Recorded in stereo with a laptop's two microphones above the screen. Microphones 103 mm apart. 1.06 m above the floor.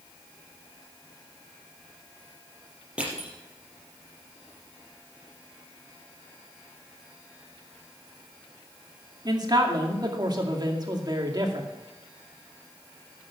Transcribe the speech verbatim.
In Scotland, the course of events was very different.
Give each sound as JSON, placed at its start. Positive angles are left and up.
{"t": 3.0, "sound": "crushing", "side_deg": -10, "distance_m": 4.5}
{"t": 9.2, "sound": "a man speaking", "side_deg": -40, "distance_m": 2.0}